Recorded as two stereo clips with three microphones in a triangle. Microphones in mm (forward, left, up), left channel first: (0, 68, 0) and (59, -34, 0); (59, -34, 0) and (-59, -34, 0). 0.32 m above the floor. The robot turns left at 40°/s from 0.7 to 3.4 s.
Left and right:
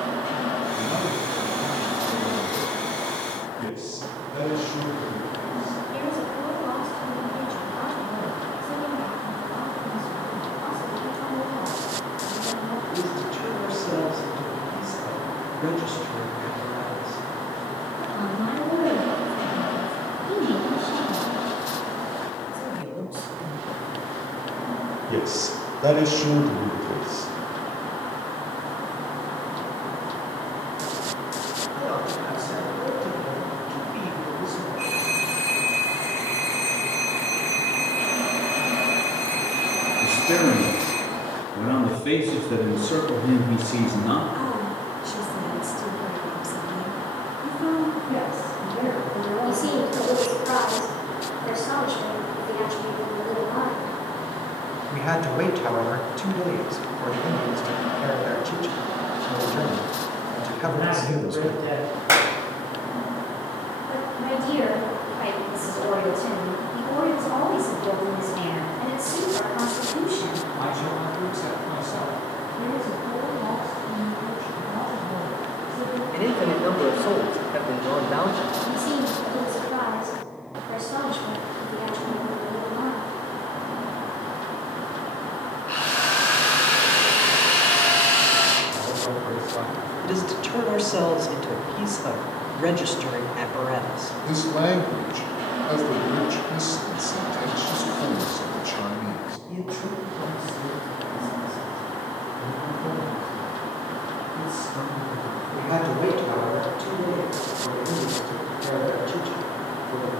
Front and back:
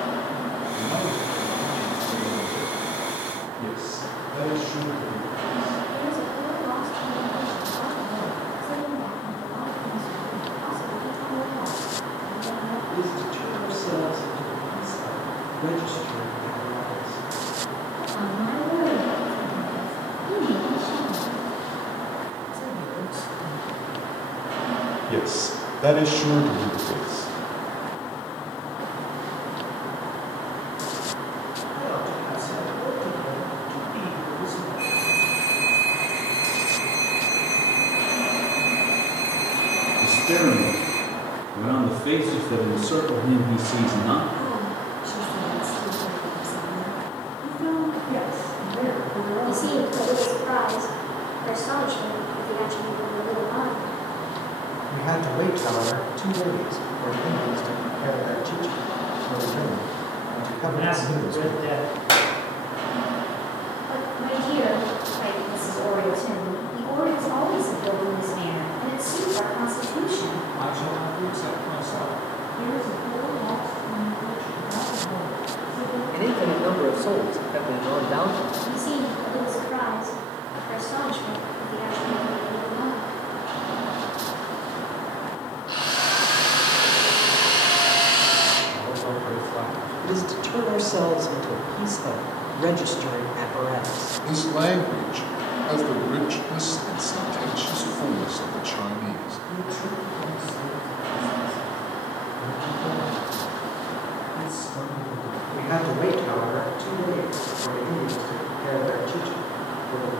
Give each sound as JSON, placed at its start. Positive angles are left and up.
{"t": 0.8, "sound": "a man speaking", "azimuth_deg": 145, "distance_m": 4.0}
{"t": 3.6, "sound": "a man speaking", "azimuth_deg": 145, "distance_m": 3.0}
{"t": 5.9, "sound": "a woman speaking", "azimuth_deg": -165, "distance_m": 1.8}
{"t": 12.9, "sound": "a man speaking", "azimuth_deg": 35, "distance_m": 4.5}
{"t": 18.0, "sound": "a woman speaking", "azimuth_deg": 125, "distance_m": 3.5}
{"t": 22.5, "sound": "a man speaking", "azimuth_deg": 5, "distance_m": 1.9}
{"t": 25.1, "sound": "a man speaking", "azimuth_deg": -95, "distance_m": 1.2}
{"t": 31.7, "sound": "a man speaking", "azimuth_deg": 20, "distance_m": 4.5}
{"t": 34.8, "sound": "a phone ringing", "azimuth_deg": 115, "distance_m": 4.0}
{"t": 40.0, "sound": "a man speaking", "azimuth_deg": 125, "distance_m": 2.5}
{"t": 44.3, "sound": "a woman speaking", "azimuth_deg": 30, "distance_m": 3.0}
{"t": 48.1, "sound": "a woman speaking", "azimuth_deg": 60, "distance_m": 5.5}
{"t": 49.4, "sound": "a woman speaking", "azimuth_deg": 65, "distance_m": 4.0}
{"t": 54.9, "sound": "a man speaking", "azimuth_deg": 30, "distance_m": 1.9}
{"t": 60.6, "sound": "a man speaking", "azimuth_deg": -10, "distance_m": 4.0}
{"t": 62.1, "sound": "a clap", "azimuth_deg": 0, "distance_m": 1.1}
{"t": 63.9, "sound": "a woman speaking", "azimuth_deg": 55, "distance_m": 5.5}
{"t": 70.6, "sound": "a man speaking", "azimuth_deg": 60, "distance_m": 2.0}
{"t": 72.6, "sound": "a woman speaking", "azimuth_deg": -10, "distance_m": 1.8}
{"t": 76.1, "sound": "a man speaking", "azimuth_deg": 160, "distance_m": 1.1}
{"t": 78.7, "sound": "a woman speaking", "azimuth_deg": -20, "distance_m": 4.0}
{"t": 85.7, "sound": "a drill", "azimuth_deg": 45, "distance_m": 2.5}
{"t": 88.7, "sound": "a man speaking", "azimuth_deg": -40, "distance_m": 1.6}
{"t": 90.0, "sound": "a man speaking", "azimuth_deg": -155, "distance_m": 1.0}
{"t": 94.2, "sound": "a man speaking", "azimuth_deg": 95, "distance_m": 1.5}
{"t": 99.5, "sound": "a man speaking", "azimuth_deg": 40, "distance_m": 5.0}
{"t": 105.5, "sound": "a man speaking", "azimuth_deg": -30, "distance_m": 4.0}